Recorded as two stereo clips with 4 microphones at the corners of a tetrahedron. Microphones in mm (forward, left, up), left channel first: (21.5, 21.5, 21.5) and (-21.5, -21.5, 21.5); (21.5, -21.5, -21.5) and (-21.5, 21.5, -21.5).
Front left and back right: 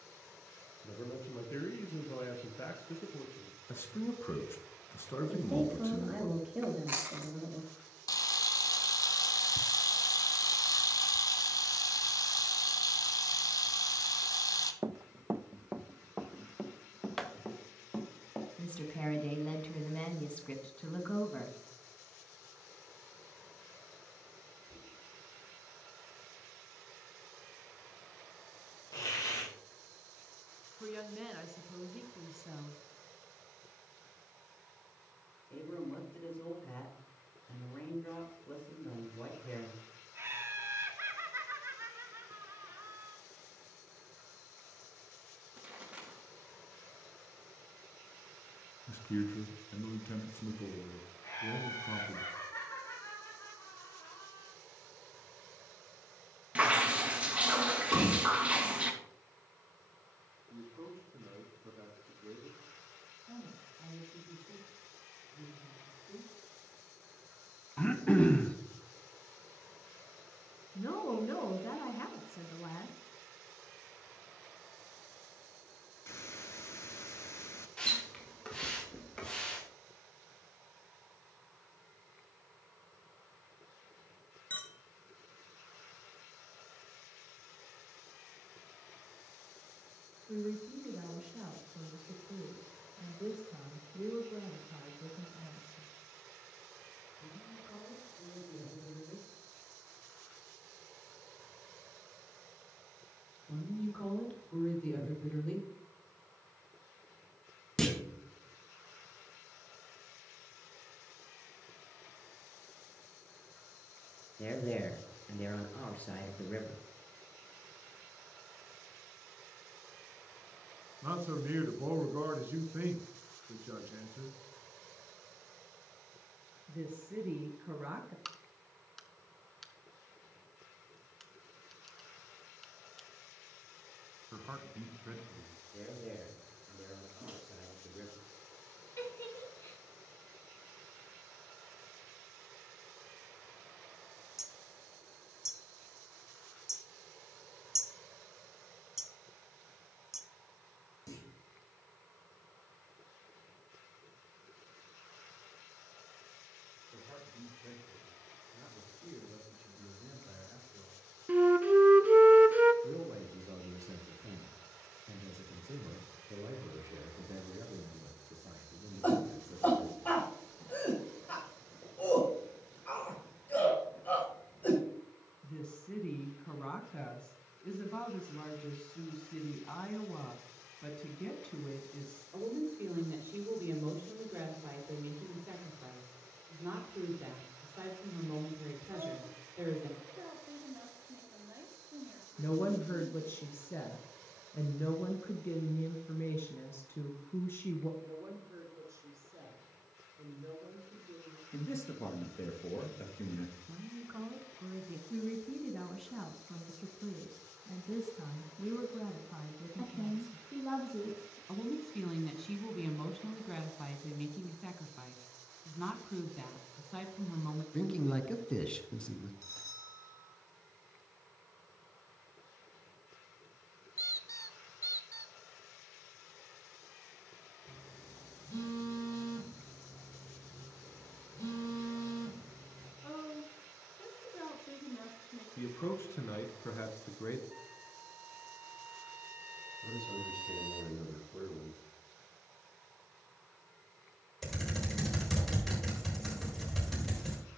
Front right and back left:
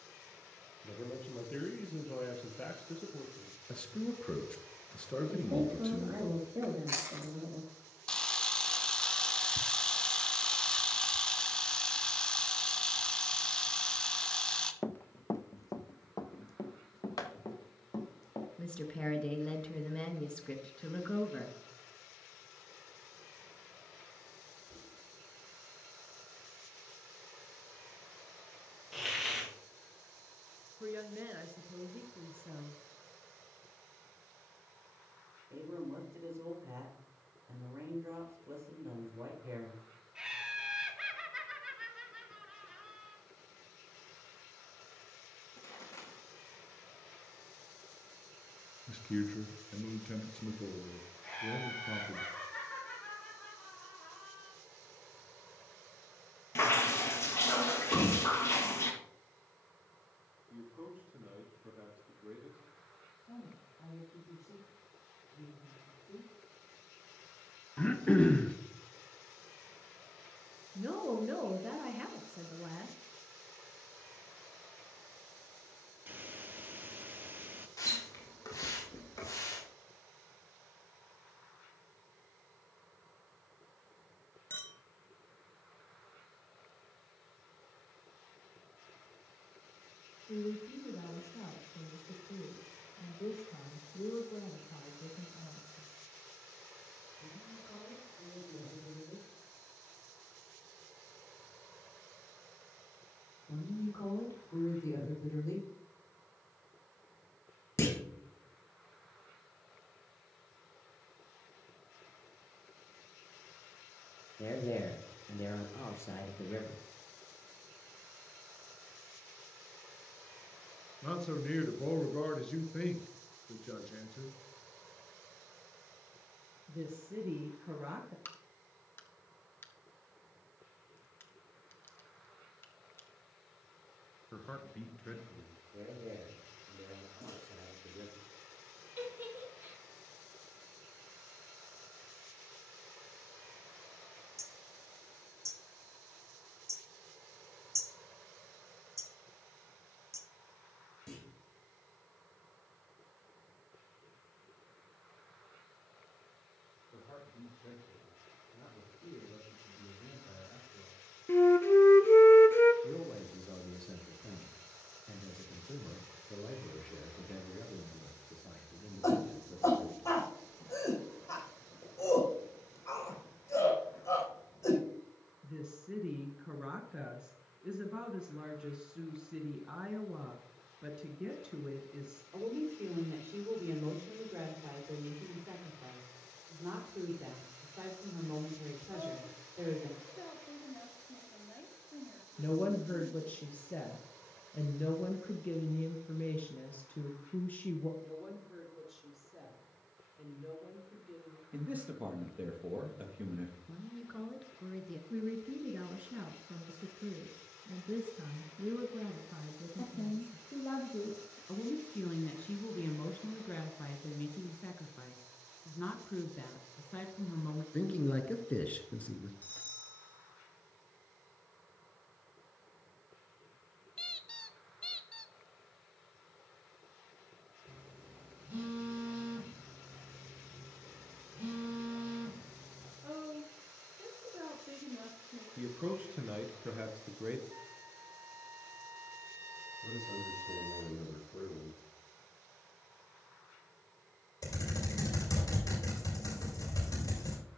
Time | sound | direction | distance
0.8 | a man speaking | 20° left | 2 m
3.7 | a man speaking | 20° left | 1.8 m
5.3 | a woman speaking | 150° left | 4 m
6.6 | chewing | 175° left | 3.5 m
8.1 | a camera shutter | 30° left | 0.9 m
14.8 | running footsteps | 105° right | 0.6 m
18.6 | a woman speaking | 5° left | 1.7 m
24.7 | whispering | 50° left | 7.5 m
28.9 | a hiss | 50° left | 3 m
30.8 | a woman speaking | 150° left | 1.4 m
35.5 | a man speaking | 100° left | 4 m
40.1 | laughter | 150° right | 2.5 m
45.6 | a pop | 65° right | 5 m
48.9 | a man speaking | 25° left | 1.6 m
51.2 | laughter | 25° left | 3.5 m
56.5 | dripping | 70° right | 2.5 m
57.9 | a door slam | 120° right | 3 m
60.5 | a man speaking | 165° right | 4 m
63.2 | a woman speaking | 40° right | 5 m
67.8 | throat clearing | straight ahead | 1.3 m
70.8 | a woman speaking | 70° left | 1.7 m
76.1 | a hiss | 85° left | 1.0 m
77.8 | a splash | 30° right | 4 m
84.5 | a clink | 5° right | 1.9 m
90.3 | a woman speaking | 55° right | 6.5 m
97.2 | a woman speaking | straight ahead | 5 m
103.5 | a woman speaking | 25° right | 5 m
107.8 | a clunk | 35° right | 2 m
114.4 | a man speaking | 15° right | 2.5 m
121.0 | a man speaking | 120° right | 1.6 m
126.7 | a woman speaking | 175° left | 2 m
128.2 | a crack | 40° right | 1.4 m
134.3 | a man speaking | 105° right | 1.4 m
135.7 | a man speaking | 140° left | 4 m
137.2 | a microwave | 65° right | 5 m
139.0 | a giggle | 85° left | 2.5 m
144.4 | hammering | 145° left | 1.0 m
151.1 | a clunk | 35° left | 7 m
156.9 | a man speaking | 60° right | 5 m
161.3 | a flute | 80° right | 0.6 m
162.8 | a man speaking | 120° right | 4 m
169.0 | a shout | 15° right | 6 m
175.4 | a woman speaking | 90° left | 1.4 m
182.3 | a woman speaking | straight behind | 4.5 m
188.9 | a woman speaking | 100° right | 5 m
192.4 | a woman speaking | 10° left | 2 m
198.0 | a woman speaking | 140° right | 3.5 m
201.5 | a man speaking | 75° left | 3 m
203.7 | a woman speaking | 135° right | 1.5 m
205.1 | a woman speaking | 145° left | 1.6 m
209.8 | a woman speaking | 45° right | 2 m
211.5 | a woman speaking | 40° right | 1.5 m
217.7 | a man speaking | 15° right | 1.2 m
219.4 | a bell | 15° left | 3 m
224.0 | a squeak | 30° left | 0.5 m
227.7 | a phone buzzing | 75° left | 5.5 m
233.0 | a woman speaking | 95° left | 1.7 m
235.6 | a man speaking | 80° left | 1.7 m
237.5 | a trumpet | 165° left | 3 m
239.8 | a man speaking | 30° right | 6 m
244.4 | typing on a keyboard | 40° right | 7 m